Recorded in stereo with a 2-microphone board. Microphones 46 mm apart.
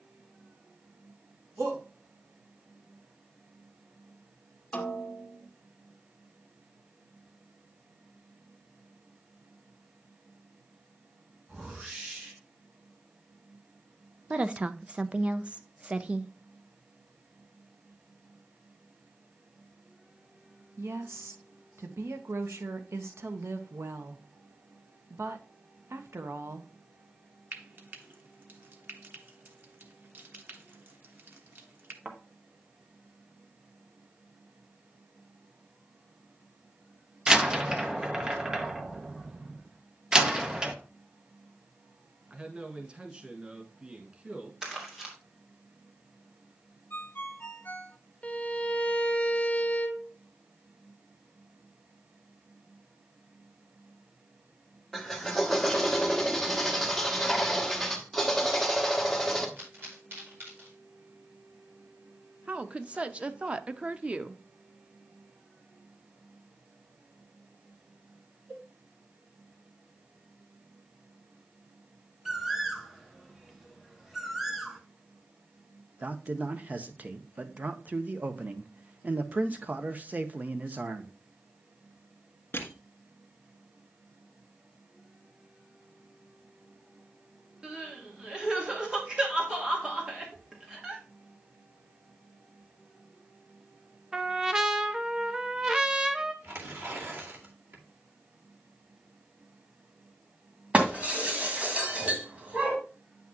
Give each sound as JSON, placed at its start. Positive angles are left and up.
{"t": 1.6, "sound": "a shout", "side_deg": -60, "distance_m": 3.0}
{"t": 4.7, "sound": "a snare drum", "side_deg": 20, "distance_m": 1.4}
{"t": 11.5, "sound": "a whoosh", "side_deg": -25, "distance_m": 1.8}
{"t": 14.3, "sound": "a woman speaking", "side_deg": -30, "distance_m": 0.6}
{"t": 20.8, "sound": "a woman speaking", "side_deg": -75, "distance_m": 1.0}
{"t": 27.5, "sound": "frying", "side_deg": -50, "distance_m": 1.1}
{"t": 32.0, "sound": "a thud", "side_deg": -25, "distance_m": 1.3}
{"t": 37.3, "sound": "a door slam", "side_deg": -15, "distance_m": 0.9}
{"t": 42.3, "sound": "a man speaking", "side_deg": -25, "distance_m": 1.7}
{"t": 44.6, "sound": "crumpling", "side_deg": -15, "distance_m": 2.5}
{"t": 46.9, "sound": "a ringtone", "side_deg": 45, "distance_m": 1.1}
{"t": 48.2, "sound": "a violin", "side_deg": 25, "distance_m": 0.8}
{"t": 54.9, "sound": "a drill", "side_deg": 5, "distance_m": 1.3}
{"t": 59.6, "sound": "a pop", "side_deg": -55, "distance_m": 5.0}
{"t": 62.5, "sound": "a woman speaking", "side_deg": -25, "distance_m": 0.5}
{"t": 68.5, "sound": "a cowbell", "side_deg": -40, "distance_m": 6.0}
{"t": 72.2, "sound": "a bird", "side_deg": -5, "distance_m": 1.2}
{"t": 76.0, "sound": "a man speaking", "side_deg": -40, "distance_m": 0.8}
{"t": 82.5, "sound": "crushing", "side_deg": 60, "distance_m": 1.8}
{"t": 87.6, "sound": "crying", "side_deg": -20, "distance_m": 2.0}
{"t": 94.1, "sound": "a trumpet", "side_deg": -15, "distance_m": 0.7}
{"t": 96.4, "sound": "tearing paper", "side_deg": -60, "distance_m": 2.0}
{"t": 100.7, "sound": "breaking glass", "side_deg": -30, "distance_m": 2.0}